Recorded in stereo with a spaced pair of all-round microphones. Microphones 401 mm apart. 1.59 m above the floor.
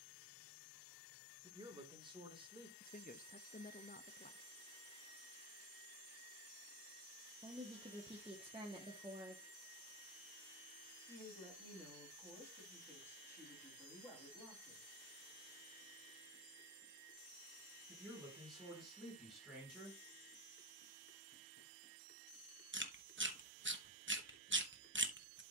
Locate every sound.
1.4 s a man speaking: 10° right (ahead or behind), 1.8 m
2.8 s a woman speaking: 20° left (ahead or behind), 0.5 m
7.4 s a woman speaking: 15° right (ahead or behind), 1.2 m
11.1 s a woman speaking: 5° left (ahead or behind), 3.5 m
17.9 s a man speaking: centre (ahead or behind), 5.5 m
22.7 s chewing: 30° right (ahead or behind), 0.9 m